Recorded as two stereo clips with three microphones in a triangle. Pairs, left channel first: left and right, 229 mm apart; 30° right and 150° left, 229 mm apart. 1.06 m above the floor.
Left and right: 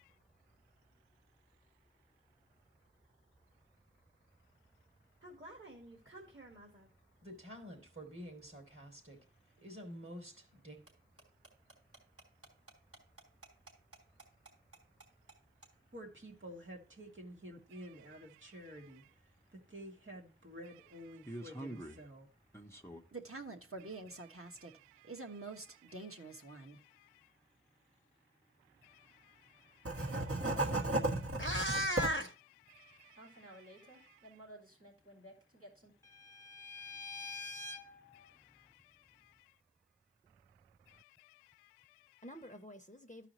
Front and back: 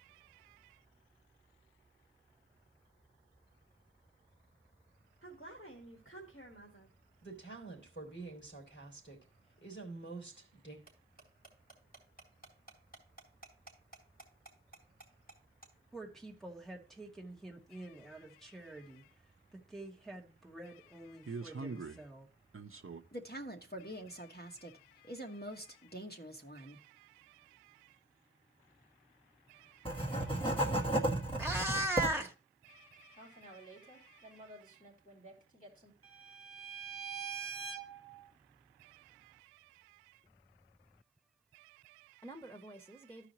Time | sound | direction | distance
5.2 | a woman speaking | 55° right | 1.4 m
7.2 | a woman speaking | 65° right | 3 m
10.9 | cutlery clinking | 80° right | 3.5 m
15.9 | a woman speaking | 120° right | 2 m
21.3 | a man speaking | 165° left | 0.7 m
23.1 | a woman speaking | 75° right | 1.2 m
29.9 | writing | 100° right | 1.4 m
31.4 | a cat meowing | 75° left | 0.7 m
33.2 | a woman speaking | 85° right | 4 m
36.0 | a violin | 165° left | 0.9 m
42.2 | a woman speaking | 45° left | 0.6 m